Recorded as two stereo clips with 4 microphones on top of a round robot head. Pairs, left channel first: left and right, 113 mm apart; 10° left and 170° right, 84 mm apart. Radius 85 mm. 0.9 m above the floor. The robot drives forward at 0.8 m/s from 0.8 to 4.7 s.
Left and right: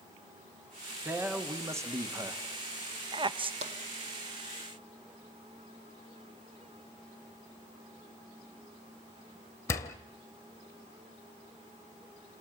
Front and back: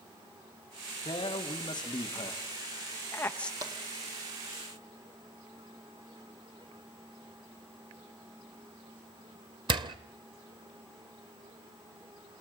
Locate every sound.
1.1 s a man speaking: 20° right, 2.5 m; by 3.5 s 70° right, 1.1 m
3.6 s tapping: 120° right, 2 m; by 3.8 s 125° right, 2 m
9.7 s a door slam: 160° left, 0.8 m